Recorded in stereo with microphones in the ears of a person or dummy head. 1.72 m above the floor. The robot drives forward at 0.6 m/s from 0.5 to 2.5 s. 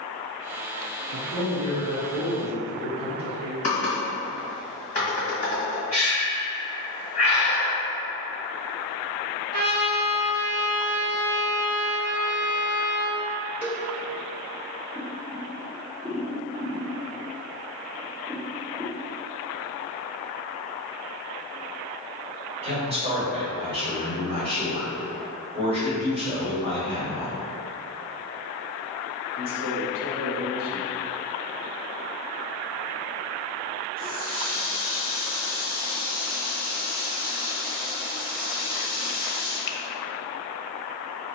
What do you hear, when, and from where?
1.1 s a man speaking: 70° right (ahead or behind), 0.6 m; by 3.5 s 30° right (ahead or behind), 1.2 m
3.6 s typing on a keyboard: 30° left (ahead or behind), 1.3 m
5.9 s breathing: 30° left (ahead or behind), 1.8 m
9.5 s a trumpet: 50° right (ahead or behind), 0.7 m
13.6 s a cowbell: 15° right (ahead or behind), 0.6 m
14.9 s boiling: 25° right (ahead or behind), 1.8 m
22.6 s a man speaking: 35° right (ahead or behind), 1.9 m
29.4 s a man speaking: 70° right (ahead or behind), 1.4 m
34.0 s a running tap: 10° right (ahead or behind), 1.1 m
39.7 s a finger snap: 25° left (ahead or behind), 0.5 m